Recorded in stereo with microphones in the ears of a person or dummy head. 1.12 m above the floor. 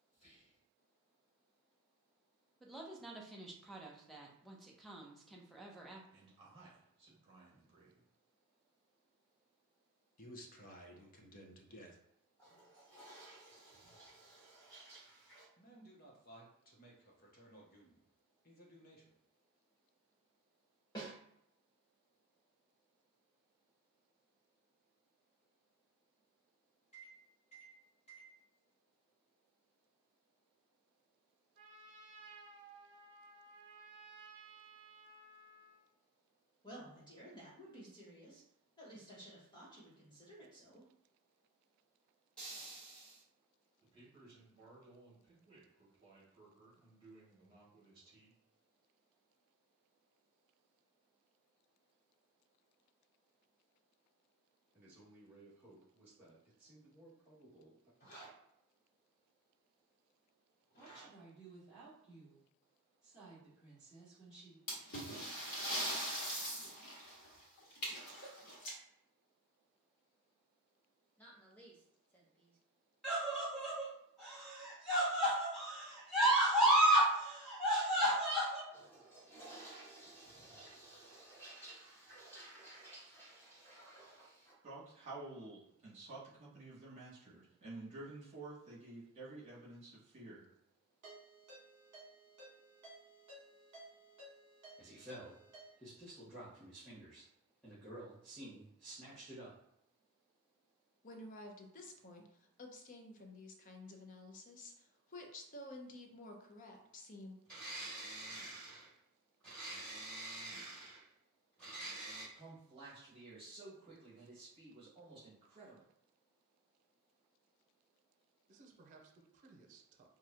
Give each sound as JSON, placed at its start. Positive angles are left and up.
{"t": 0.1, "sound": "whispering", "side_deg": 35, "distance_m": 1.4}
{"t": 2.6, "sound": "a woman speaking", "side_deg": 5, "distance_m": 0.7}
{"t": 6.1, "sound": "a man speaking", "side_deg": -25, "distance_m": 1.7}
{"t": 10.2, "sound": "a man speaking", "side_deg": 45, "distance_m": 0.8}
{"t": 12.4, "sound": "a toilet flushing", "side_deg": 15, "distance_m": 1.6}
{"t": 15.6, "sound": "a man speaking", "side_deg": 45, "distance_m": 0.9}
{"t": 20.9, "sound": "a snare drum", "side_deg": 25, "distance_m": 1.1}
{"t": 26.9, "sound": "a microwave", "side_deg": 35, "distance_m": 0.9}
{"t": 31.6, "sound": "a trumpet", "side_deg": -30, "distance_m": 1.3}
{"t": 36.6, "sound": "a woman speaking", "side_deg": 25, "distance_m": 1.5}
{"t": 42.4, "sound": "frying", "side_deg": 5, "distance_m": 1.1}
{"t": 43.8, "sound": "a man speaking", "side_deg": -25, "distance_m": 2.0}
{"t": 54.7, "sound": "a man speaking", "side_deg": -5, "distance_m": 1.7}
{"t": 58.0, "sound": "a zipper", "side_deg": 50, "distance_m": 1.4}
{"t": 60.8, "sound": "a woman speaking", "side_deg": 0, "distance_m": 2.0}
{"t": 64.7, "sound": "a splash", "side_deg": 60, "distance_m": 1.4}
{"t": 71.2, "sound": "a woman speaking", "side_deg": 10, "distance_m": 0.9}
{"t": 73.0, "sound": "a scream", "side_deg": 5, "distance_m": 1.9}
{"t": 78.7, "sound": "a toilet flushing", "side_deg": 15, "distance_m": 1.0}
{"t": 84.6, "sound": "a man speaking", "side_deg": -35, "distance_m": 1.9}
{"t": 91.0, "sound": "a ringtone", "side_deg": -40, "distance_m": 1.8}
{"t": 94.8, "sound": "a man speaking", "side_deg": 5, "distance_m": 1.2}
{"t": 101.0, "sound": "a woman speaking", "side_deg": 45, "distance_m": 0.7}
{"t": 107.5, "sound": "a blender", "side_deg": 10, "distance_m": 2.0}
{"t": 112.3, "sound": "a man speaking", "side_deg": -25, "distance_m": 1.8}
{"t": 118.5, "sound": "a man speaking", "side_deg": -40, "distance_m": 0.7}